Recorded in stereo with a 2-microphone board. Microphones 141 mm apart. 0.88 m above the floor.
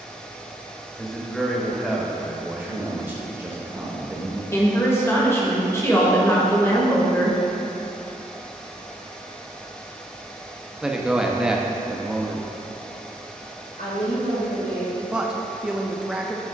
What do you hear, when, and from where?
1.0 s a man speaking: centre (ahead or behind), 1.0 m
2.5 s a man speaking: 15° right (ahead or behind), 1.3 m
4.5 s a woman speaking: 20° left (ahead or behind), 1.3 m
10.8 s a man speaking: 5° right (ahead or behind), 0.7 m
13.8 s a woman speaking: 65° left (ahead or behind), 1.6 m
15.1 s a woman speaking: 5° right (ahead or behind), 0.5 m